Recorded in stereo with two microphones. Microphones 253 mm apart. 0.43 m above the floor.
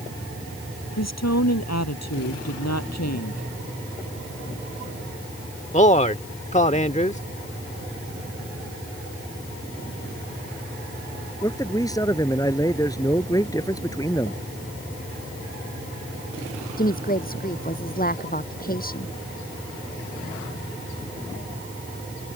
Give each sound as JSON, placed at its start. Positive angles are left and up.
{"t": 1.0, "sound": "a woman speaking", "side_deg": 80}
{"t": 5.7, "sound": "a man speaking", "side_deg": 30}
{"t": 11.4, "sound": "a man speaking", "side_deg": 15}
{"t": 16.8, "sound": "a woman speaking", "side_deg": 35}